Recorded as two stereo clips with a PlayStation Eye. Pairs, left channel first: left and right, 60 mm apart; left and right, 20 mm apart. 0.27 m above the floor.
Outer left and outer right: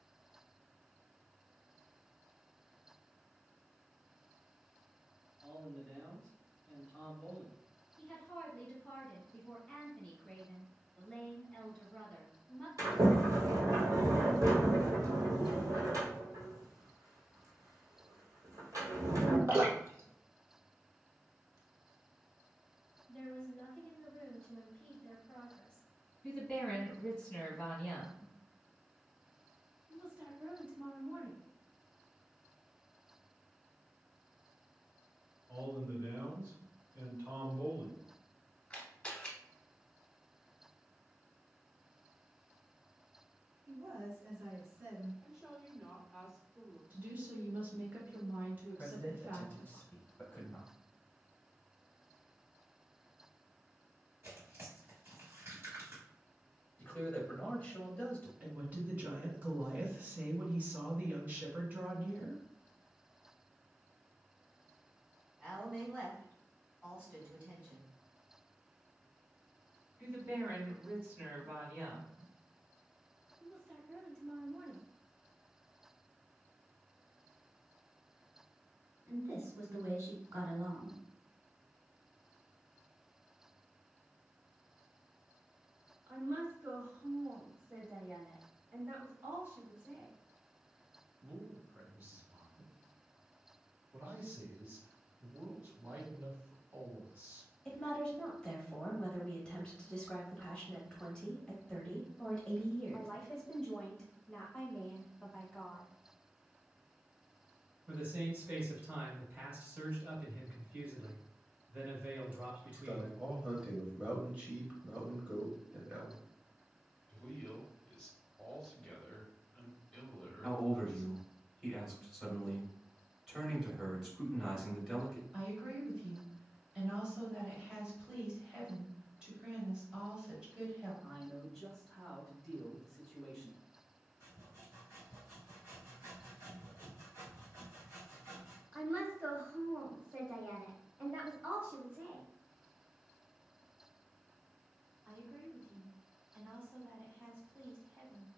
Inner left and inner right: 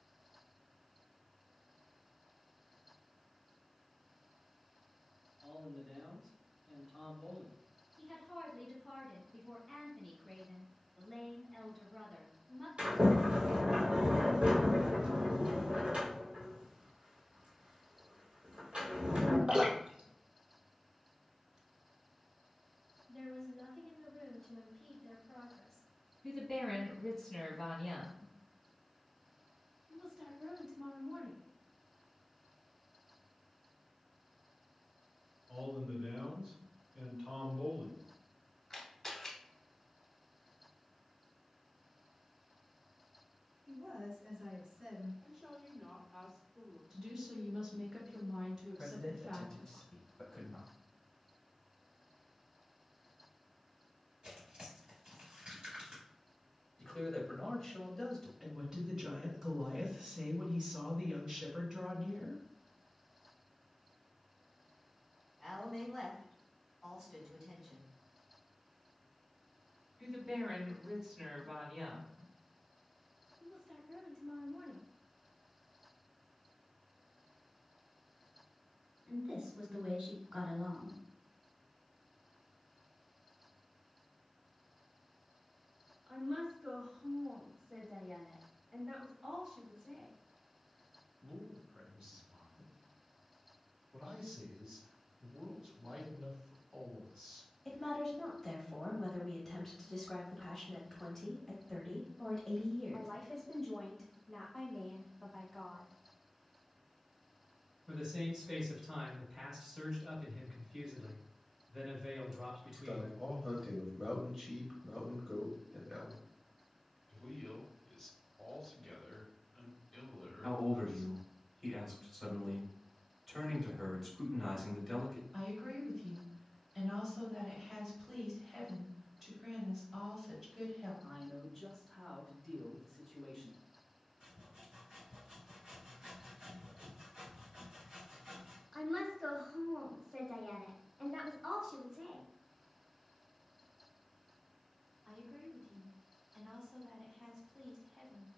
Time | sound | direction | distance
5.4 | a man speaking | 5° right (ahead or behind) | 1.7 m
8.0 | a woman speaking | 20° left (ahead or behind) | 1.2 m
12.8 | a sliding door | 70° right (ahead or behind) | 1.3 m
19.5 | dripping | 55° right (ahead or behind) | 0.9 m
23.1 | a woman speaking | 20° left (ahead or behind) | 1.2 m
26.2 | a woman speaking | 5° left (ahead or behind) | 1.6 m
29.9 | a woman speaking | 30° right (ahead or behind) | 1.5 m
35.5 | a man speaking | 40° right (ahead or behind) | 1.8 m
38.7 | a camera shutter | 20° left (ahead or behind) | 0.8 m
43.7 | a woman speaking | 50° right (ahead or behind) | 1.6 m
45.2 | a woman speaking | 10° right (ahead or behind) | 1.1 m
46.9 | a woman speaking | 30° right (ahead or behind) | 1.0 m
48.8 | a man speaking | 25° left (ahead or behind) | 1.3 m
54.2 | tearing paper | 45° right (ahead or behind) | 1.6 m
56.8 | a man speaking | 25° left (ahead or behind) | 0.9 m
58.4 | a woman speaking | 30° right (ahead or behind) | 2.0 m
65.4 | a woman speaking | 20° right (ahead or behind) | 1.7 m
70.0 | a woman speaking | 30° right (ahead or behind) | 1.7 m
73.4 | a woman speaking | 35° right (ahead or behind) | 1.3 m
79.1 | a woman speaking | 45° right (ahead or behind) | 1.7 m
86.1 | a woman speaking | 30° right (ahead or behind) | 1.4 m
91.2 | a man speaking | 35° right (ahead or behind) | 1.9 m
97.7 | a woman speaking | 15° left (ahead or behind) | 1.1 m
102.9 | a woman speaking | 15° left (ahead or behind) | 1.0 m
107.9 | a man speaking | 30° right (ahead or behind) | 1.0 m
112.8 | a man speaking | 20° right (ahead or behind) | 0.9 m
117.1 | a man speaking | 15° left (ahead or behind) | 0.9 m
120.4 | a man speaking | 5° right (ahead or behind) | 1.3 m
125.3 | a woman speaking | 15° right (ahead or behind) | 1.2 m
131.0 | a man speaking | 5° left (ahead or behind) | 1.4 m
134.2 | sawing | 50° right (ahead or behind) | 1.5 m
138.7 | a woman speaking | 30° right (ahead or behind) | 1.0 m
145.1 | a woman speaking | 30° right (ahead or behind) | 1.5 m